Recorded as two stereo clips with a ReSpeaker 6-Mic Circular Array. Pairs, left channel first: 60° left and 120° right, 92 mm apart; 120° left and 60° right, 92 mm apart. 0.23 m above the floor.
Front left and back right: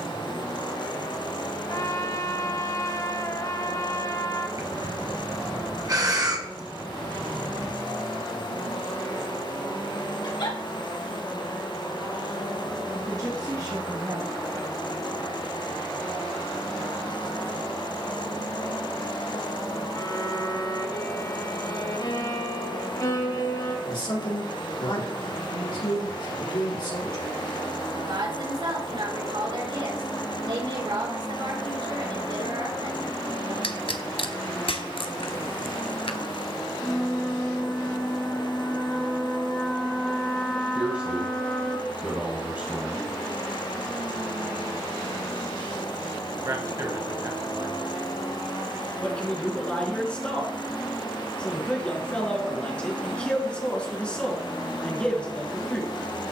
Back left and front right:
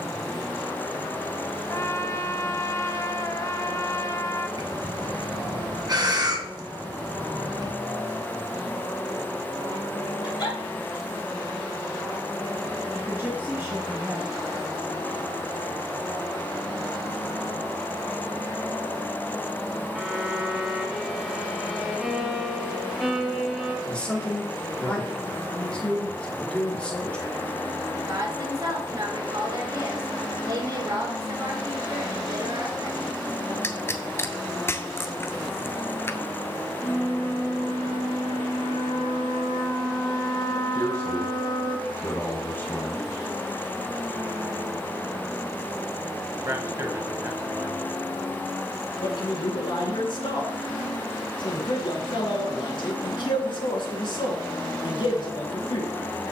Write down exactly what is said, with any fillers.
Something like to do the same. Gods himself cannot recall their gifts. They may rob us of our future and bitter our present. Fiercely, said Oliver, smiling. Perhaps spirit would have to find. What can we do but ride here and stop? So the good guy fell out of the light and killed his horse with his sword and gave it to them for free.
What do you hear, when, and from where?
1.7 s a trumpet: 85° left, 0.6 m
4.6 s breathing: 85° right, 1.4 m
10.2 s a giggle: 85° left, 5 m
12.9 s a woman speaking: 110° right, 1.3 m
19.9 s a violin: 25° left, 1.1 m
23.9 s a man speaking: 40° left, 3 m
27.9 s a woman speaking: 100° right, 3.5 m
33.6 s a pop: 60° left, 0.6 m
36.8 s a flute: 140° left, 3.5 m
40.8 s a man speaking: 170° left, 1.4 m
46.4 s a man speaking: 95° right, 1.3 m
49.0 s a man speaking: 135° left, 2.5 m